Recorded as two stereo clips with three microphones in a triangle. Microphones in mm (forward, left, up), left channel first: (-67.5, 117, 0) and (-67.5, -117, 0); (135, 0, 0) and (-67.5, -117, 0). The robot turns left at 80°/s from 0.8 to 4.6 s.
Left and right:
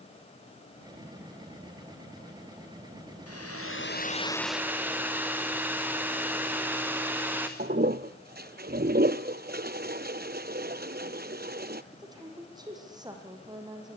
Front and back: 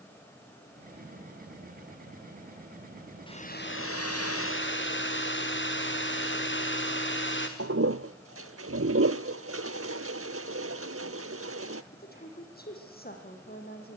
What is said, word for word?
Shuffle for a nice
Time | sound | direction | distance
3.3 | a hair dryer | 100° left | 3 m
7.6 | a toilet flushing | 140° right | 0.9 m
11.9 | a woman speaking | 20° right | 5.5 m